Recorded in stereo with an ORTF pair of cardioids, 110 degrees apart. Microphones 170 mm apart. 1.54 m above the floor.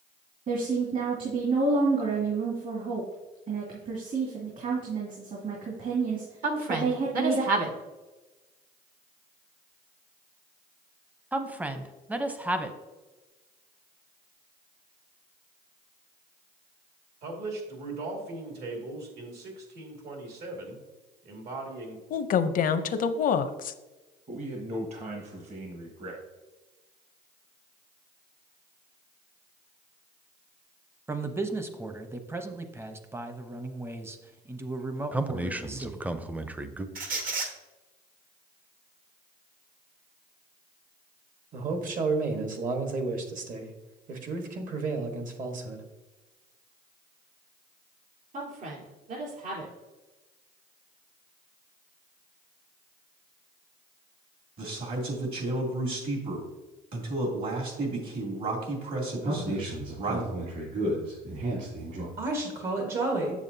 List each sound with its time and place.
0.5 s a woman speaking: 55° right, 2.5 m
6.4 s a woman speaking: 60° right, 1.4 m
11.3 s a woman speaking: 10° right, 0.7 m
17.2 s a man speaking: 70° right, 2.5 m
22.1 s a woman speaking: 55° left, 0.6 m
24.3 s a man speaking: 45° right, 1.4 m
31.1 s a man speaking: 15° right, 0.8 m
35.1 s a man speaking: 10° right, 0.6 m
37.0 s a squeak: 55° right, 1.4 m
41.5 s a man speaking: 50° right, 1.4 m
48.3 s a woman speaking: 50° right, 3.5 m
54.6 s a man speaking: 60° right, 3 m
59.2 s a man speaking: 55° right, 3 m
62.2 s a woman speaking: 60° right, 1.6 m